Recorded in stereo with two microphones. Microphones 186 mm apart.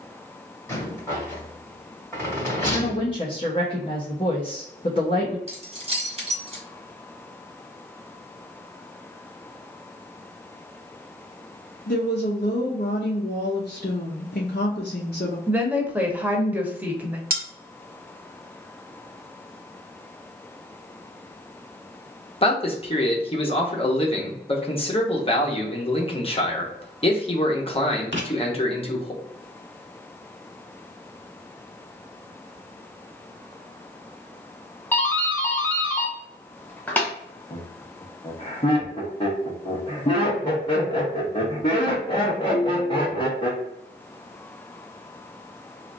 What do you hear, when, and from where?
0.7 s a rattle: 10° left (ahead or behind), 1.9 m
2.7 s a woman speaking: 30° left (ahead or behind), 0.9 m
5.5 s keys jangling: 30° right (ahead or behind), 1.3 m
11.9 s a woman speaking: 55° left (ahead or behind), 0.8 m
15.5 s a woman speaking: 10° right (ahead or behind), 0.9 m
17.3 s cutlery clinking: 55° right (ahead or behind), 0.6 m
22.4 s a man speaking: 30° left (ahead or behind), 1.0 m
28.1 s writing: 85° right, 1.3 m
34.9 s a doorbell: 10° left (ahead or behind), 0.8 m
37.5 s laughter: 25° left (ahead or behind), 1.4 m
42.5 s a ringtone: 10° right (ahead or behind), 1.5 m